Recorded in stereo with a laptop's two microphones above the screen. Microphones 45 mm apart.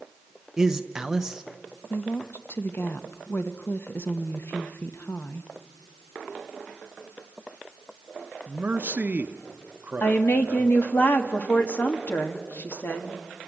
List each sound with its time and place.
0.6 s a man speaking: 10° right (ahead or behind), 0.9 m
1.9 s a woman speaking: 55° left (ahead or behind), 1.1 m
8.5 s a man speaking: 40° right (ahead or behind), 1.0 m
10.0 s a woman speaking: 50° left (ahead or behind), 1.6 m